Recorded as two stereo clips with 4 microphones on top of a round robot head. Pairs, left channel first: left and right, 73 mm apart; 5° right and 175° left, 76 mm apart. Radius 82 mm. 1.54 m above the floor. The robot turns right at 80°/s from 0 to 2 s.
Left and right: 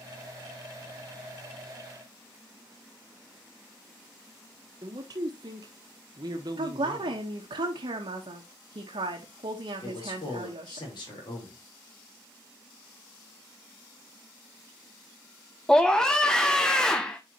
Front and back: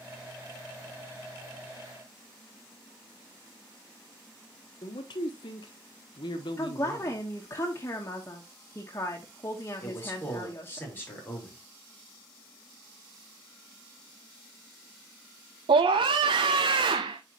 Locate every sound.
4.8 s a man speaking: 45° right, 1.0 m
6.6 s a woman speaking: 70° right, 1.0 m
9.8 s a man speaking: 55° left, 4 m
15.7 s a scream: 170° left, 0.5 m